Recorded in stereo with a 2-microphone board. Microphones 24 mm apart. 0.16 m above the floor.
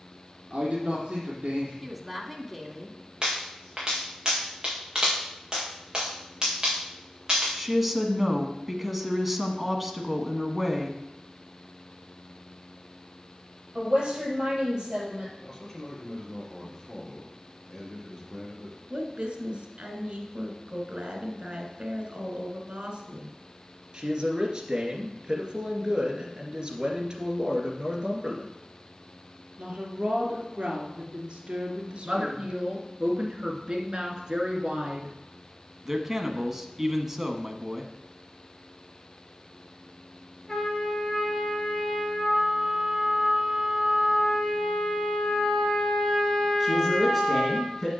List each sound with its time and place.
0.5 s a man speaking: 45° right (ahead or behind), 2.5 m
1.8 s a woman speaking: centre (ahead or behind), 1.1 m
3.2 s a pop: 25° right (ahead or behind), 3.5 m
7.6 s a woman speaking: 5° right (ahead or behind), 1.4 m
13.8 s a woman speaking: 35° right (ahead or behind), 4.5 m
15.4 s a man speaking: 20° left (ahead or behind), 3 m
18.9 s a woman speaking: 50° right (ahead or behind), 2 m
23.9 s a man speaking: 30° right (ahead or behind), 2 m
29.6 s a woman speaking: 40° right (ahead or behind), 2.5 m
32.0 s a woman speaking: 30° right (ahead or behind), 2 m
35.9 s a man speaking: 15° right (ahead or behind), 1.0 m
40.5 s a trumpet: 25° left (ahead or behind), 3 m
46.6 s a man speaking: 10° left (ahead or behind), 1.9 m